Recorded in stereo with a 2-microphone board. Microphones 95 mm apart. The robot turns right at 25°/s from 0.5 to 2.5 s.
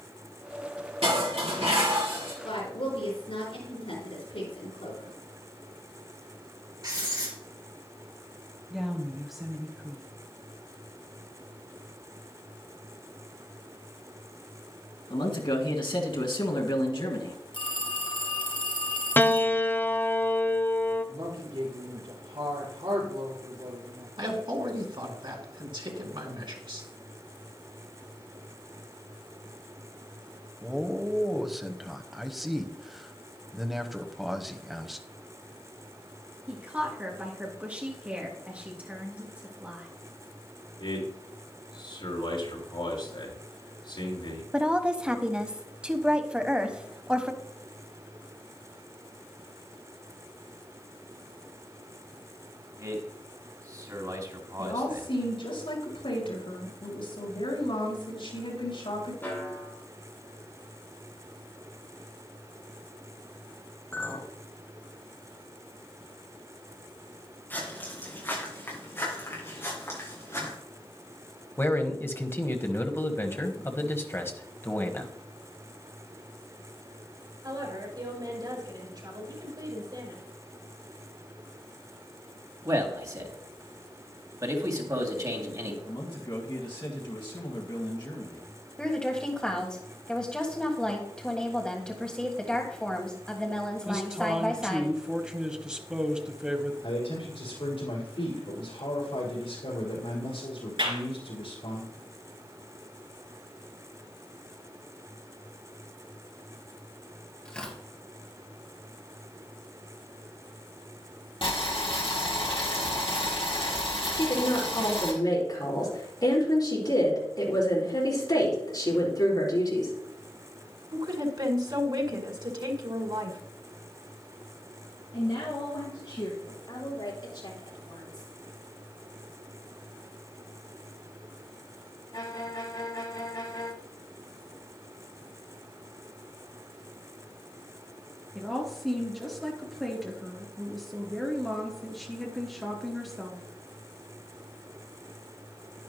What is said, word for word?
God, it will be as snug and contented as pigs in clover. Down Yosemite Creek. A month ago, he had assented to a similar bill in Germany. Monkey digging was a hard, hard blow for the government. I have already thought of that and taken my measures. Oh, said Todd, I see. Then after a pause, he asked. He caught her by her bushy hair as she turned to fly. Did Sir Leicester pause that, seeing the... But all this happiness, too bright for earth, or for... Did Sir Leicester pause that? It all seemed just like a play to her. It was so very long since she had been shopping. Wherein is continued the notable adventure of the distressed duenna. However, if the old man does get into trouble, he can plead insanity. Well, I said, but if we suppose a change in any... A month ago, he had assented to a similar bill in Germany. Through the drifting clouds, there was just enough light to enable them to perceive the dark forms of the melons lying side by side. Too, fortune is disposed to favor... I attempted to spring to my feet, but was horrified to discover that my muscles were fused to respond. She did not often make calls, and when she did, it was in heavy state that she went through her duties. Who could have been so wicked as to take your life? And now all I have to cheer for. I will write a check at once. It all seemed just like a play to her. It was so very long since she had been shopping herself.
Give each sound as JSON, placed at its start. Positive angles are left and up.
{"t": 1.0, "sound": "dishes clattering", "azimuth_deg": -100, "distance_m": 3.0}
{"t": 2.4, "sound": "a woman speaking", "side_deg": 70, "distance_m": 4.5}
{"t": 6.8, "sound": "writing", "side_deg": -45, "distance_m": 5.0}
{"t": 8.7, "sound": "a woman speaking", "side_deg": 0, "distance_m": 1.1}
{"t": 15.1, "sound": "a man speaking", "side_deg": 55, "distance_m": 2.5}
{"t": 17.5, "sound": "a phone ringing", "side_deg": 55, "distance_m": 1.3}
{"t": 19.2, "sound": "a piano", "side_deg": 20, "distance_m": 0.6}
{"t": 21.1, "sound": "a woman speaking", "side_deg": -55, "distance_m": 4.0}
{"t": 24.2, "sound": "a man speaking", "side_deg": -55, "distance_m": 2.5}
{"t": 30.6, "sound": "a man speaking", "side_deg": 0, "distance_m": 1.0}
{"t": 36.5, "sound": "a woman speaking", "side_deg": -15, "distance_m": 3.0}
{"t": 40.8, "sound": "a man speaking", "side_deg": 65, "distance_m": 3.5}
{"t": 44.5, "sound": "a woman speaking", "side_deg": -10, "distance_m": 1.1}
{"t": 52.8, "sound": "a man speaking", "side_deg": -35, "distance_m": 2.5}
{"t": 54.6, "sound": "a woman speaking", "side_deg": 70, "distance_m": 5.0}
{"t": 59.2, "sound": "a snare drum", "side_deg": 25, "distance_m": 6.0}
{"t": 63.9, "sound": "a clink", "side_deg": 25, "distance_m": 1.8}
{"t": 67.5, "sound": "footsteps", "side_deg": 20, "distance_m": 5.5}
{"t": 71.6, "sound": "a man speaking", "side_deg": 25, "distance_m": 1.1}
{"t": 77.4, "sound": "a woman speaking", "side_deg": -45, "distance_m": 6.5}
{"t": 82.7, "sound": "a man speaking", "side_deg": -35, "distance_m": 1.8}
{"t": 85.8, "sound": "a man speaking", "side_deg": 55, "distance_m": 1.8}
{"t": 88.8, "sound": "a woman speaking", "side_deg": 10, "distance_m": 1.5}
{"t": 93.8, "sound": "a man speaking", "side_deg": -10, "distance_m": 1.3}
{"t": 96.8, "sound": "a man speaking", "side_deg": 80, "distance_m": 4.5}
{"t": 100.8, "sound": "a clap", "side_deg": -65, "distance_m": 3.5}
{"t": 107.5, "sound": "tearing paper", "side_deg": 10, "distance_m": 3.0}
{"t": 111.4, "sound": "boiling", "side_deg": 65, "distance_m": 2.5}
{"t": 114.1, "sound": "a woman speaking", "side_deg": 45, "distance_m": 4.5}
{"t": 120.9, "sound": "a woman speaking", "side_deg": -50, "distance_m": 2.0}
{"t": 125.1, "sound": "a woman speaking", "side_deg": 55, "distance_m": 3.0}
{"t": 126.7, "sound": "a woman speaking", "side_deg": 55, "distance_m": 5.0}
{"t": 132.1, "sound": "a violin", "side_deg": 45, "distance_m": 1.2}
{"t": 138.3, "sound": "a woman speaking", "side_deg": 0, "distance_m": 3.5}